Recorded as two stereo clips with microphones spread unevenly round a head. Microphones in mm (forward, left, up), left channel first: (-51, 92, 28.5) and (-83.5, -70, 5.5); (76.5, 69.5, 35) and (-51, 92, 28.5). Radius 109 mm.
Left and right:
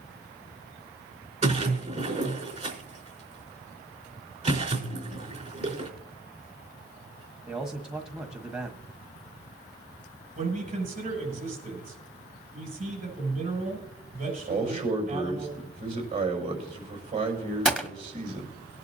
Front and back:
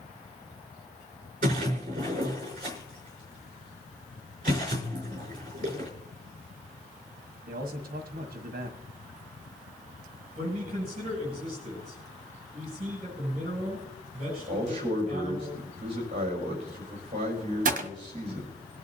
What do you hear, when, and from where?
1.4 s a splash: 145° right, 4.5 m
7.5 s a man speaking: 170° right, 1.5 m
10.3 s a man speaking: 135° right, 8 m
14.5 s a man speaking: 130° right, 5.5 m
17.6 s a gunshot: 170° left, 1.3 m